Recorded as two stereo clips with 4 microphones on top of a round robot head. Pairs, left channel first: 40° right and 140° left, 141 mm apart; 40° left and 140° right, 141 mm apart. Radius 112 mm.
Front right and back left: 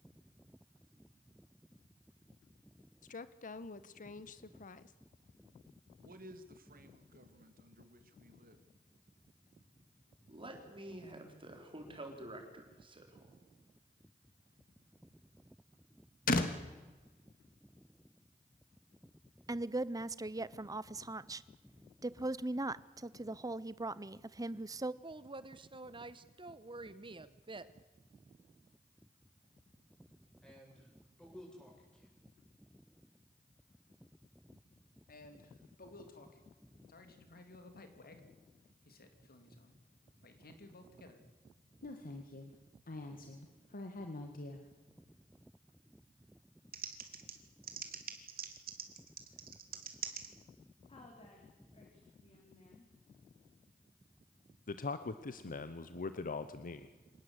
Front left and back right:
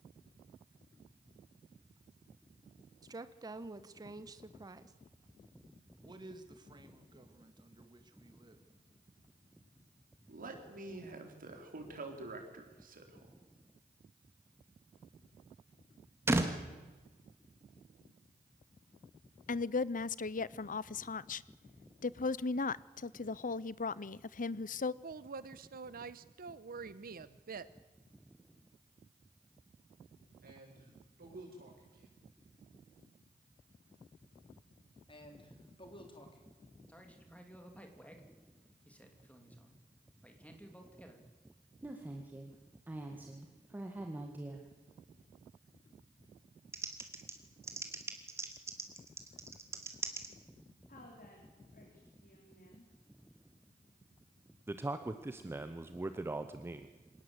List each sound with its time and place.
3.0 s a woman speaking: 75° right, 1.1 m
6.0 s a man speaking: 160° left, 2.5 m
10.3 s a man speaking: 165° right, 4 m
16.3 s a door slam: 65° right, 1.8 m
19.5 s a woman speaking: 70° left, 0.6 m
25.0 s a woman speaking: 165° right, 1.0 m
30.4 s a man speaking: 125° right, 8 m
35.1 s a man speaking: 15° right, 4 m
36.9 s a man speaking: 40° right, 3.5 m
41.8 s a woman speaking: 60° right, 2.0 m
46.7 s typing on a keyboard: 150° left, 2.5 m
50.9 s a woman speaking: 10° left, 4 m
54.7 s a man speaking: 65° right, 0.9 m